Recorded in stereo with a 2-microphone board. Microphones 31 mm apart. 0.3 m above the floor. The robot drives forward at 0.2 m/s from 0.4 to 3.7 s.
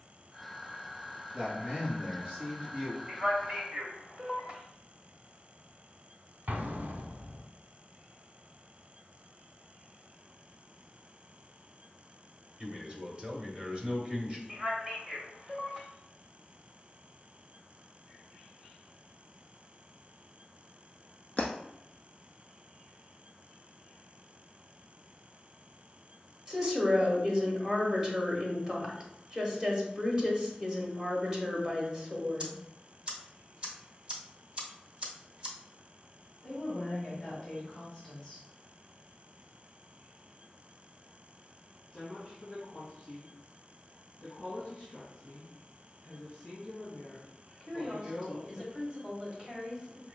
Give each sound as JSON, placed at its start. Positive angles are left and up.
{"t": 1.3, "sound": "a man speaking", "side_deg": -10, "distance_m": 1.6}
{"t": 3.1, "sound": "a man speaking", "side_deg": -35, "distance_m": 1.2}
{"t": 6.5, "sound": "an explosion", "side_deg": -80, "distance_m": 0.6}
{"t": 12.6, "sound": "a man speaking", "side_deg": -30, "distance_m": 1.3}
{"t": 14.5, "sound": "a man speaking", "side_deg": -20, "distance_m": 1.3}
{"t": 21.4, "sound": "breaking glass", "side_deg": 45, "distance_m": 1.3}
{"t": 26.5, "sound": "a woman speaking", "side_deg": -25, "distance_m": 1.2}
{"t": 32.4, "sound": "ticking", "side_deg": -30, "distance_m": 1.4}
{"t": 36.4, "sound": "a woman speaking", "side_deg": 10, "distance_m": 1.6}
{"t": 41.9, "sound": "a woman speaking", "side_deg": 20, "distance_m": 2.5}
{"t": 47.6, "sound": "a woman speaking", "side_deg": -20, "distance_m": 1.2}